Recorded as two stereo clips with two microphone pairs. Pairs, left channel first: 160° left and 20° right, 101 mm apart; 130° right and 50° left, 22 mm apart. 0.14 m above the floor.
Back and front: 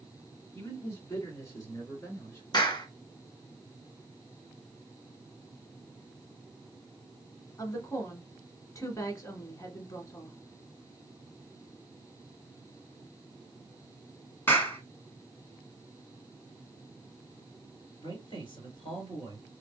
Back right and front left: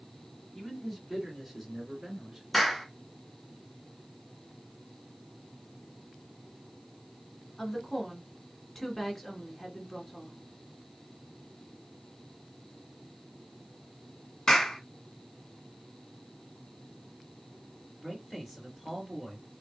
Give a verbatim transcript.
Even his bitterness is never venomous. Of the corn, two bags only had been brought off. Bright face of a tall boy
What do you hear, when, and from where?
0.6 s a man speaking: straight behind, 1.7 m; by 2.4 s 115° left, 2.5 m
2.5 s a clap: 150° left, 1.1 m
7.6 s a woman speaking: 155° left, 1.5 m
14.5 s a clap: 150° right, 1.3 m
18.0 s a man speaking: 145° left, 3 m